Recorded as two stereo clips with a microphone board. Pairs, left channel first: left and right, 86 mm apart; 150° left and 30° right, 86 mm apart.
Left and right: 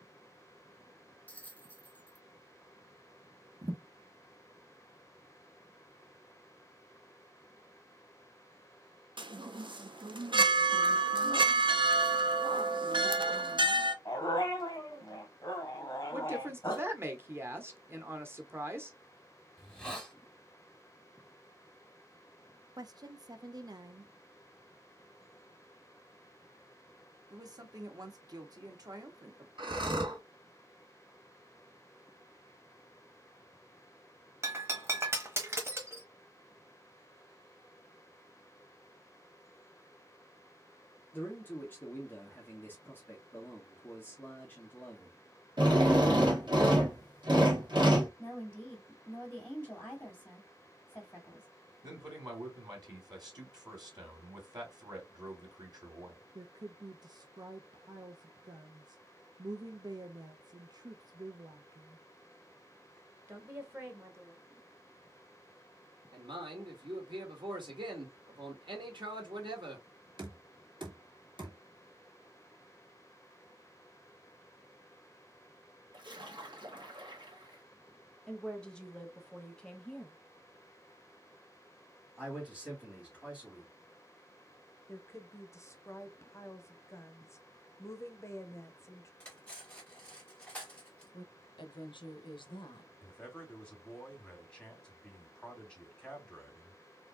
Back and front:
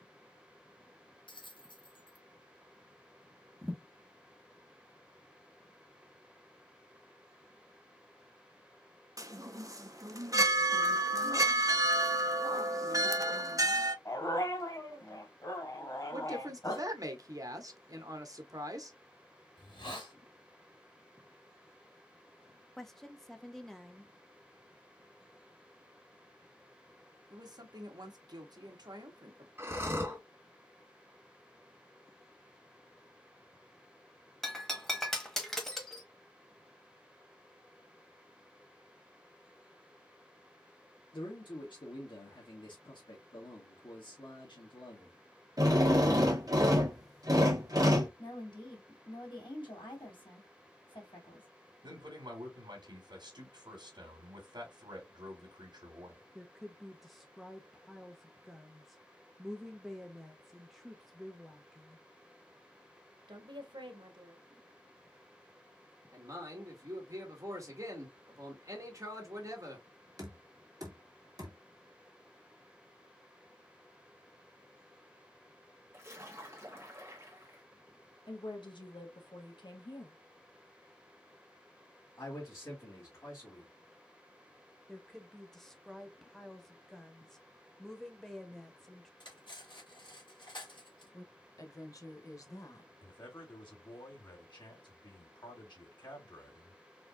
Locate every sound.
1.3 s a bell: 160° left, 0.8 m
3.6 s a thud: 130° right, 1.1 m
9.2 s a chime: 75° right, 0.5 m
14.1 s a dog barking: 120° left, 1.5 m
16.1 s a woman speaking: 40° right, 0.9 m
19.6 s a hiss: 170° left, 2.5 m
22.8 s a woman speaking: 125° right, 0.5 m
27.3 s a woman speaking: 55° right, 1.0 m
29.6 s breathing: 90° right, 2.5 m
34.4 s breaking glass: 125° right, 1.1 m
41.1 s a man speaking: 155° left, 1.2 m
45.6 s a drill: 70° right, 1.2 m
48.2 s a woman speaking: 160° left, 2.5 m
51.8 s a man speaking: 55° right, 1.8 m
56.4 s a woman speaking: 120° right, 0.6 m
63.3 s a woman speaking: 30° right, 0.9 m
66.1 s a man speaking: 80° right, 1.8 m
70.2 s knocking: 75° right, 2.0 m
75.9 s a splash: 85° right, 1.3 m
78.3 s a woman speaking: 170° left, 0.8 m
82.2 s a man speaking: 165° right, 1.9 m
84.9 s a woman speaking: 70° left, 0.7 m
89.2 s cutlery clinking: 165° left, 2 m
91.1 s a woman speaking: 105° left, 0.8 m
93.0 s a man speaking: 170° left, 2.5 m